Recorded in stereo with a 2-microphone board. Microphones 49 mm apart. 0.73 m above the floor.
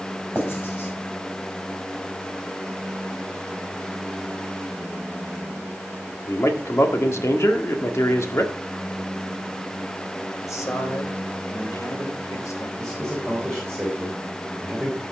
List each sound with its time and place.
0.3 s writing: 45° left (ahead or behind), 5 m
6.3 s a man speaking: 60° left (ahead or behind), 1.7 m
10.4 s a man speaking: 75° left (ahead or behind), 3.5 m
12.8 s a man speaking: 5° left (ahead or behind), 4 m